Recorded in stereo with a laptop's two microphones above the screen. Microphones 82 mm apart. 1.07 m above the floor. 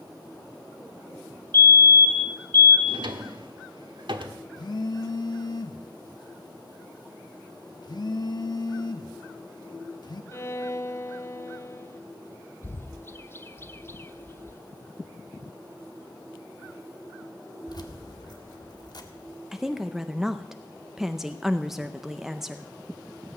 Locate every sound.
1.5 s a fire alarm: 25° left (ahead or behind), 2.5 m
2.9 s a drawer: 75° right (ahead or behind), 1.3 m
4.6 s a phone buzzing: 60° left (ahead or behind), 0.9 m
10.3 s a violin: 35° left (ahead or behind), 0.7 m
12.6 s a bird: 30° left (ahead or behind), 0.6 m
17.7 s keys jangling: 55° left (ahead or behind), 1.6 m
19.5 s a woman speaking: 5° right (ahead or behind), 0.5 m